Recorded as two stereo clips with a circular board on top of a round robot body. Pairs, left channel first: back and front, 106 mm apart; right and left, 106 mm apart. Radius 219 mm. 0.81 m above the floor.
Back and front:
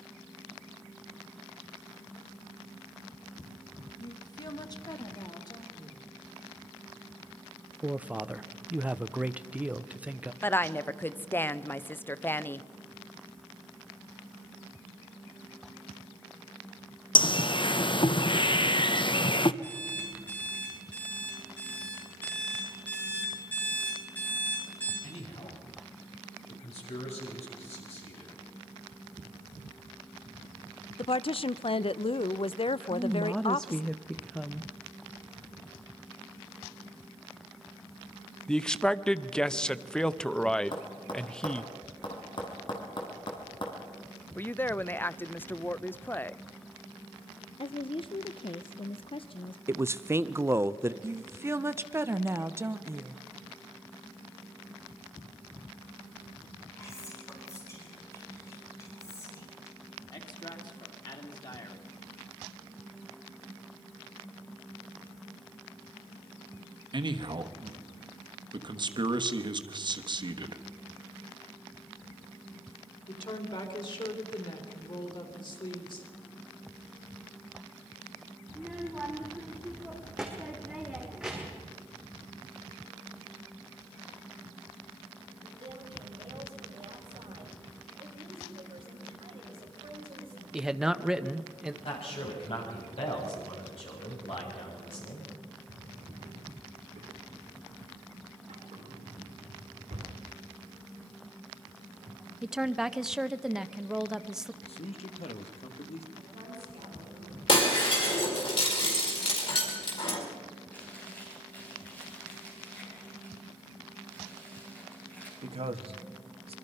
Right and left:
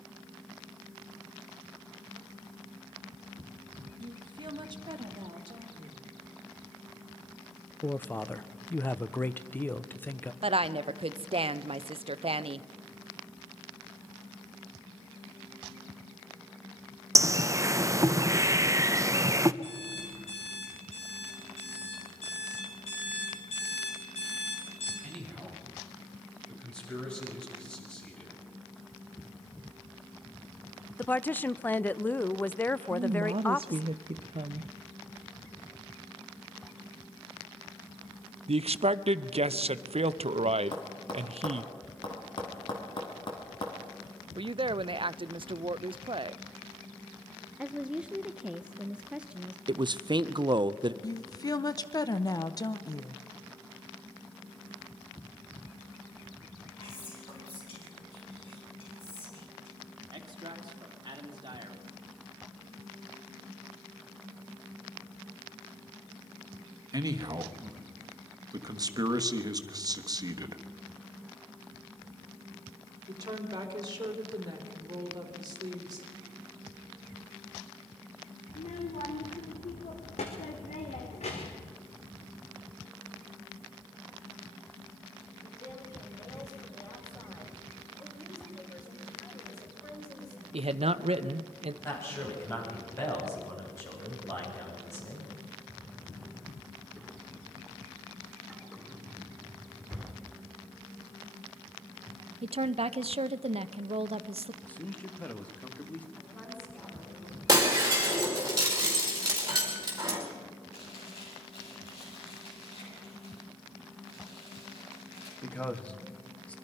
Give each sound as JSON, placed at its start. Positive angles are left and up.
{"t": 4.0, "sound": "a woman speaking", "azimuth_deg": 135, "distance_m": 1.3}
{"t": 7.8, "sound": "a man speaking", "azimuth_deg": -55, "distance_m": 0.9}
{"t": 10.4, "sound": "a woman speaking", "azimuth_deg": 110, "distance_m": 0.7}
{"t": 17.1, "sound": "a bird", "azimuth_deg": 145, "distance_m": 0.8}
{"t": 19.6, "sound": "an alarm clock", "azimuth_deg": -105, "distance_m": 9.0}
{"t": 25.0, "sound": "a man speaking", "azimuth_deg": -170, "distance_m": 7.0}
{"t": 31.0, "sound": "a woman speaking", "azimuth_deg": -160, "distance_m": 0.6}
{"t": 32.8, "sound": "a woman speaking", "azimuth_deg": 95, "distance_m": 0.6}
{"t": 38.5, "sound": "a man speaking", "azimuth_deg": 95, "distance_m": 0.7}
{"t": 40.7, "sound": "tapping", "azimuth_deg": -135, "distance_m": 3.0}
{"t": 44.4, "sound": "a woman speaking", "azimuth_deg": 110, "distance_m": 0.6}
{"t": 47.6, "sound": "a woman speaking", "azimuth_deg": 170, "distance_m": 0.8}
{"t": 49.7, "sound": "a man speaking", "azimuth_deg": 60, "distance_m": 0.7}
{"t": 51.0, "sound": "a woman speaking", "azimuth_deg": -55, "distance_m": 1.1}
{"t": 56.8, "sound": "whispering", "azimuth_deg": -120, "distance_m": 8.0}
{"t": 60.1, "sound": "a man speaking", "azimuth_deg": 135, "distance_m": 3.0}
{"t": 66.9, "sound": "a man speaking", "azimuth_deg": 40, "distance_m": 1.4}
{"t": 73.1, "sound": "a woman speaking", "azimuth_deg": 140, "distance_m": 3.5}
{"t": 78.5, "sound": "a child speaking", "azimuth_deg": -85, "distance_m": 1.9}
{"t": 85.4, "sound": "a woman speaking", "azimuth_deg": -35, "distance_m": 6.0}
{"t": 90.5, "sound": "a man speaking", "azimuth_deg": 85, "distance_m": 0.8}
{"t": 91.8, "sound": "a man speaking", "azimuth_deg": -155, "distance_m": 8.0}
{"t": 95.7, "sound": "a drawer", "azimuth_deg": 0, "distance_m": 3.5}
{"t": 102.4, "sound": "a woman speaking", "azimuth_deg": 85, "distance_m": 0.8}
{"t": 104.6, "sound": "a man speaking", "azimuth_deg": -165, "distance_m": 1.6}
{"t": 106.2, "sound": "a woman speaking", "azimuth_deg": -20, "distance_m": 9.5}
{"t": 107.5, "sound": "breaking glass", "azimuth_deg": 150, "distance_m": 4.5}
{"t": 110.7, "sound": "chewing", "azimuth_deg": -105, "distance_m": 8.0}
{"t": 115.4, "sound": "a man speaking", "azimuth_deg": -10, "distance_m": 1.8}